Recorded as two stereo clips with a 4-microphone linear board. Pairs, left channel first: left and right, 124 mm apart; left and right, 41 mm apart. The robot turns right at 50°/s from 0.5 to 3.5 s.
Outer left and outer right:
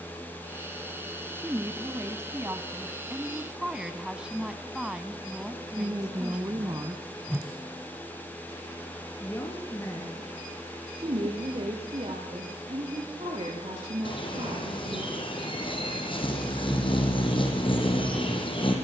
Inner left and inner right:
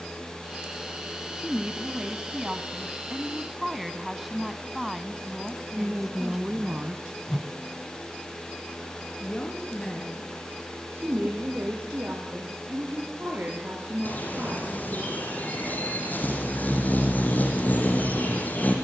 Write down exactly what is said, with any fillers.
To meet her lady's curiosity, and he inquired how she might find Lord Prince Enchantment. Young man, he moved away to the office and inquired how she might find Lord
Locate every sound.
1.3 s a woman speaking: 15° right (ahead or behind), 1.3 m; by 6.8 s 5° right (ahead or behind), 1.3 m
5.8 s a woman speaking: 30° right (ahead or behind), 1.5 m
7.3 s a whoosh: 10° right (ahead or behind), 1.0 m
9.2 s a woman speaking: 20° left (ahead or behind), 3.5 m
10.9 s a woman speaking: 50° right (ahead or behind), 4 m
14.1 s a bird: 40° left (ahead or behind), 4.5 m